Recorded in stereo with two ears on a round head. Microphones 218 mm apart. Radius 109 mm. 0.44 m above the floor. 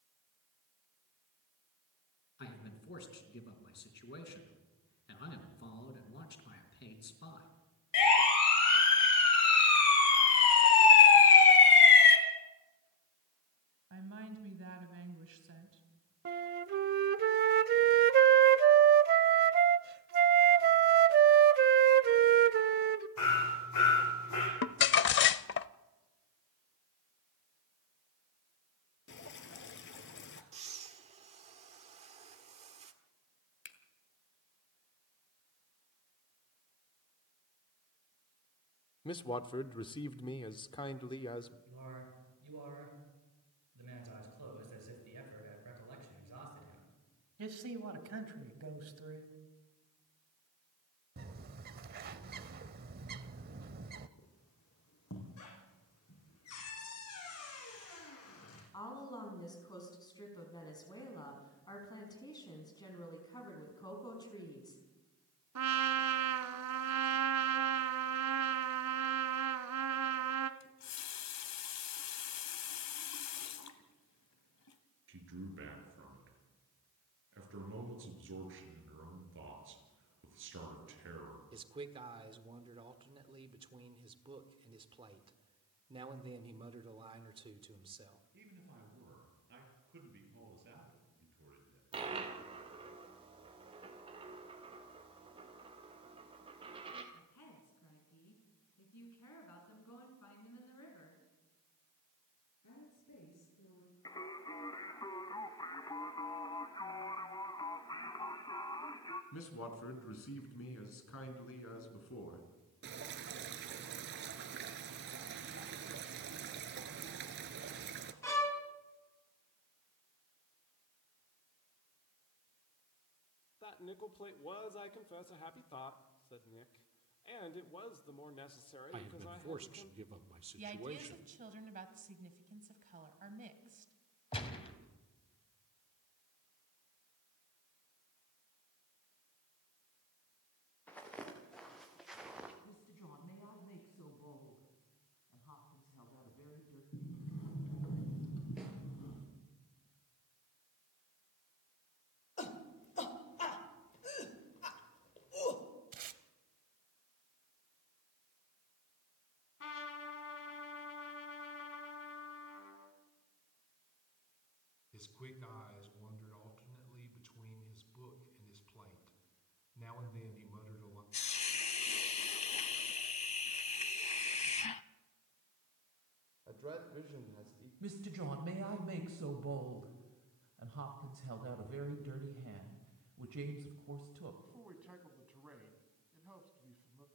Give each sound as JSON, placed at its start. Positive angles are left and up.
{"t": 2.4, "sound": "a man speaking", "side_deg": 45, "distance_m": 4.0}
{"t": 7.9, "sound": "a siren", "side_deg": 85, "distance_m": 7.5}
{"t": 13.9, "sound": "a woman speaking", "side_deg": -60, "distance_m": 3.0}
{"t": 16.2, "sound": "a flute", "side_deg": -40, "distance_m": 0.6}
{"t": 23.2, "sound": "hammering", "side_deg": 80, "distance_m": 7.5}
{"t": 24.6, "sound": "crumpling", "side_deg": 50, "distance_m": 0.5}
{"t": 29.1, "sound": "dripping", "side_deg": 50, "distance_m": 1.6}
{"t": 30.5, "sound": "breathing", "side_deg": -30, "distance_m": 1.5}
{"t": 33.6, "sound": "a finger snap", "side_deg": 50, "distance_m": 1.4}
{"t": 39.0, "sound": "a man speaking", "side_deg": 20, "distance_m": 0.8}
{"t": 41.7, "sound": "a man speaking", "side_deg": -80, "distance_m": 9.5}
{"t": 47.4, "sound": "a man speaking", "side_deg": -70, "distance_m": 3.0}
{"t": 51.2, "sound": "a bird", "side_deg": -40, "distance_m": 0.9}
{"t": 54.2, "sound": "a squeak", "side_deg": 70, "distance_m": 5.5}
{"t": 58.7, "sound": "a woman speaking", "side_deg": 15, "distance_m": 5.0}
{"t": 65.5, "sound": "a trumpet", "side_deg": -75, "distance_m": 1.3}
{"t": 70.6, "sound": "a running tap", "side_deg": 75, "distance_m": 1.6}
{"t": 75.1, "sound": "a man speaking", "side_deg": -55, "distance_m": 7.0}
{"t": 81.5, "sound": "a man speaking", "side_deg": -20, "distance_m": 1.5}
{"t": 88.3, "sound": "a man speaking", "side_deg": -45, "distance_m": 7.5}
{"t": 91.9, "sound": "a dropped coin", "side_deg": -20, "distance_m": 3.5}
{"t": 97.1, "sound": "a woman speaking", "side_deg": 75, "distance_m": 4.5}
{"t": 102.6, "sound": "a woman speaking", "side_deg": 75, "distance_m": 7.0}
{"t": 104.0, "sound": "singing", "side_deg": 15, "distance_m": 1.3}
{"t": 109.3, "sound": "a man speaking", "side_deg": 60, "distance_m": 4.0}
{"t": 112.8, "sound": "dripping", "side_deg": -45, "distance_m": 1.6}
{"t": 118.2, "sound": "a violin", "side_deg": 15, "distance_m": 2.5}
{"t": 123.6, "sound": "a man speaking", "side_deg": 20, "distance_m": 1.0}
{"t": 128.9, "sound": "a man speaking", "side_deg": -25, "distance_m": 1.1}
{"t": 130.6, "sound": "a woman speaking", "side_deg": -35, "distance_m": 2.5}
{"t": 134.3, "sound": "a gunshot", "side_deg": 25, "distance_m": 2.0}
{"t": 140.9, "sound": "footsteps", "side_deg": 5, "distance_m": 5.0}
{"t": 142.6, "sound": "a woman speaking", "side_deg": 75, "distance_m": 3.5}
{"t": 146.9, "sound": "a sliding door", "side_deg": 60, "distance_m": 5.0}
{"t": 148.6, "sound": "a snare drum", "side_deg": -5, "distance_m": 6.0}
{"t": 152.4, "sound": "a shout", "side_deg": 30, "distance_m": 2.0}
{"t": 155.9, "sound": "tape being pulled", "side_deg": -35, "distance_m": 1.0}
{"t": 159.6, "sound": "a trumpet", "side_deg": 55, "distance_m": 3.0}
{"t": 164.9, "sound": "a man speaking", "side_deg": 10, "distance_m": 3.0}
{"t": 171.1, "sound": "a hiss", "side_deg": 25, "distance_m": 0.5}
{"t": 176.5, "sound": "a man speaking", "side_deg": -20, "distance_m": 1.9}
{"t": 177.8, "sound": "a woman speaking", "side_deg": -55, "distance_m": 1.9}
{"t": 184.4, "sound": "a man speaking", "side_deg": -5, "distance_m": 2.5}